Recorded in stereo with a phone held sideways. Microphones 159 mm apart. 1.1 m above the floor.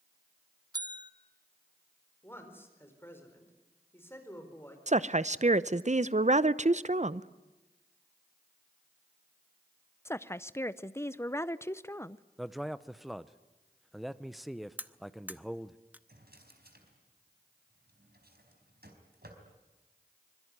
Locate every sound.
0.7 s a bell: 25° right (ahead or behind), 0.9 m
2.2 s a man speaking: 15° left (ahead or behind), 4.5 m
4.9 s a woman speaking: 45° right (ahead or behind), 0.6 m
10.1 s a woman speaking: 15° left (ahead or behind), 0.5 m
12.4 s a man speaking: centre (ahead or behind), 0.7 m
14.8 s cutlery clinking: 10° right (ahead or behind), 0.8 m
16.1 s a drawer: 85° right, 4 m